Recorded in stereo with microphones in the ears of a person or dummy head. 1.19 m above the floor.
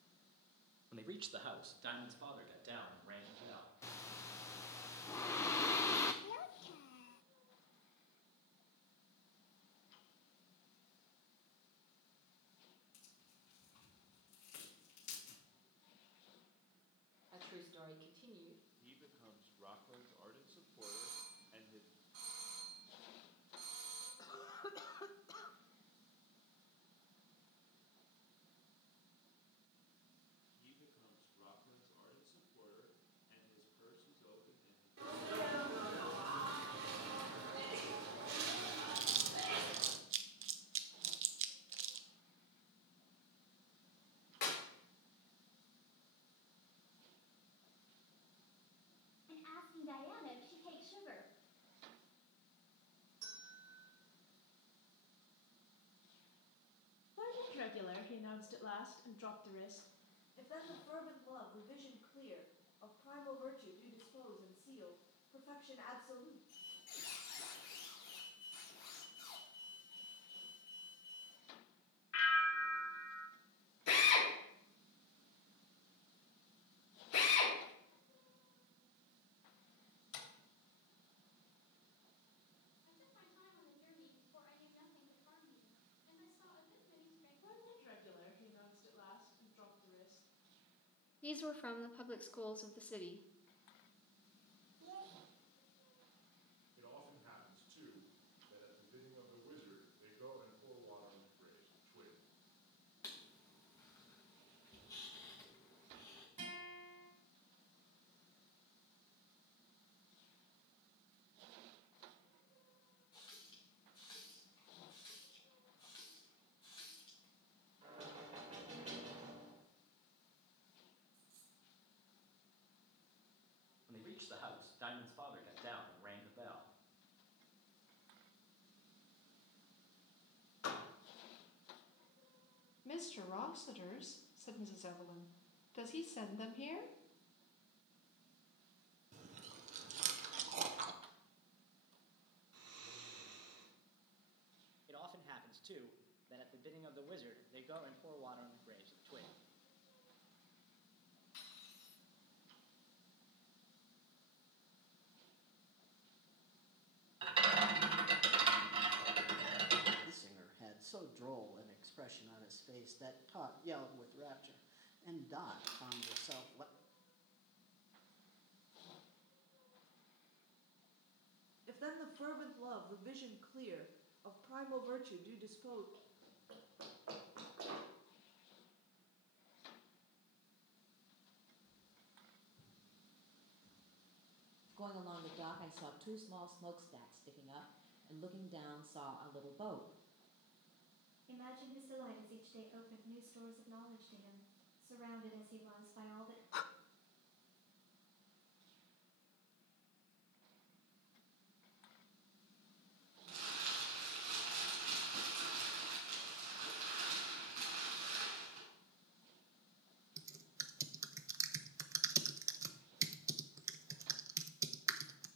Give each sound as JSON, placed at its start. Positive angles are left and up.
{"t": 0.9, "sound": "a man speaking", "side_deg": -5, "distance_m": 0.8}
{"t": 3.8, "sound": "breathing", "side_deg": 15, "distance_m": 0.7}
{"t": 6.2, "sound": "a child speaking", "side_deg": 60, "distance_m": 0.5}
{"t": 12.9, "sound": "tearing paper", "side_deg": 85, "distance_m": 6.0}
{"t": 17.3, "sound": "a woman speaking", "side_deg": -20, "distance_m": 1.5}
{"t": 18.8, "sound": "a man speaking", "side_deg": -5, "distance_m": 0.9}
{"t": 20.8, "sound": "a doorbell", "side_deg": -70, "distance_m": 2.5}
{"t": 24.2, "sound": "a cough", "side_deg": 15, "distance_m": 0.9}
{"t": 30.6, "sound": "a man speaking", "side_deg": 70, "distance_m": 5.5}
{"t": 35.0, "sound": "a sneeze", "side_deg": -85, "distance_m": 4.0}
{"t": 39.0, "sound": "chewing", "side_deg": -55, "distance_m": 0.5}
{"t": 44.4, "sound": "a clap", "side_deg": 55, "distance_m": 3.5}
{"t": 49.3, "sound": "a woman speaking", "side_deg": 20, "distance_m": 1.8}
{"t": 53.2, "sound": "a bell", "side_deg": -75, "distance_m": 5.5}
{"t": 57.2, "sound": "a woman speaking", "side_deg": 55, "distance_m": 0.8}
{"t": 60.4, "sound": "a woman speaking", "side_deg": 40, "distance_m": 1.8}
{"t": 66.5, "sound": "a squeak", "side_deg": 65, "distance_m": 5.0}
{"t": 72.1, "sound": "a bell", "side_deg": 60, "distance_m": 1.0}
{"t": 73.9, "sound": "a drill", "side_deg": 70, "distance_m": 4.5}
{"t": 80.1, "sound": "tapping", "side_deg": 70, "distance_m": 3.0}
{"t": 82.8, "sound": "a woman speaking", "side_deg": 70, "distance_m": 4.5}
{"t": 87.4, "sound": "a woman speaking", "side_deg": 55, "distance_m": 2.0}
{"t": 91.2, "sound": "a woman speaking", "side_deg": 5, "distance_m": 1.2}
{"t": 94.8, "sound": "a child speaking", "side_deg": -75, "distance_m": 1.6}
{"t": 96.8, "sound": "a man speaking", "side_deg": -85, "distance_m": 4.0}
{"t": 103.0, "sound": "writing", "side_deg": 20, "distance_m": 2.5}
{"t": 106.4, "sound": "a guitar", "side_deg": -40, "distance_m": 4.0}
{"t": 113.1, "sound": "a running tap", "side_deg": 25, "distance_m": 2.0}
{"t": 117.8, "sound": "knocking", "side_deg": -35, "distance_m": 2.5}
{"t": 121.1, "sound": "a dropped coin", "side_deg": -80, "distance_m": 5.5}
{"t": 123.9, "sound": "a man speaking", "side_deg": -15, "distance_m": 2.0}
{"t": 130.6, "sound": "a door slam", "side_deg": 85, "distance_m": 1.6}
{"t": 132.8, "sound": "a woman speaking", "side_deg": 35, "distance_m": 1.2}
{"t": 139.1, "sound": "chewing", "side_deg": -45, "distance_m": 0.8}
{"t": 141.0, "sound": "keys jangling", "side_deg": -25, "distance_m": 0.6}
{"t": 142.5, "sound": "snoring", "side_deg": -75, "distance_m": 1.4}
{"t": 144.9, "sound": "a man speaking", "side_deg": -25, "distance_m": 1.0}
{"t": 151.3, "sound": "cutlery clinking", "side_deg": 80, "distance_m": 5.5}
{"t": 157.2, "sound": "a rattle", "side_deg": -30, "distance_m": 0.9}
{"t": 160.1, "sound": "a man speaking", "side_deg": -15, "distance_m": 0.8}
{"t": 165.6, "sound": "crushing", "side_deg": -60, "distance_m": 1.8}
{"t": 171.7, "sound": "a woman speaking", "side_deg": -50, "distance_m": 0.6}
{"t": 175.9, "sound": "running footsteps", "side_deg": -70, "distance_m": 4.5}
{"t": 181.6, "sound": "a whoosh", "side_deg": 75, "distance_m": 5.0}
{"t": 184.8, "sound": "a woman speaking", "side_deg": -30, "distance_m": 0.7}
{"t": 191.3, "sound": "a woman speaking", "side_deg": -45, "distance_m": 1.8}
{"t": 196.5, "sound": "breathing", "side_deg": 65, "distance_m": 0.5}
{"t": 203.3, "sound": "crumpling", "side_deg": -45, "distance_m": 5.0}
{"t": 210.2, "sound": "typing on a keyboard", "side_deg": -20, "distance_m": 0.6}